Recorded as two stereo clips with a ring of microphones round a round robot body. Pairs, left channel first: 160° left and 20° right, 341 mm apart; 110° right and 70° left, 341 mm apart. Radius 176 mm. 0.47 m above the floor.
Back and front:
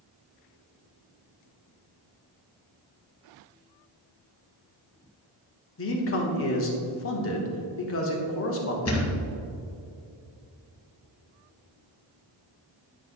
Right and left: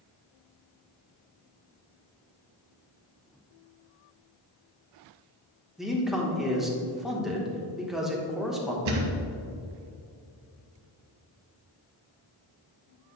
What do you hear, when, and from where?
5.8 s a man speaking: 155° left, 1.2 m
8.8 s a thud: 110° left, 1.4 m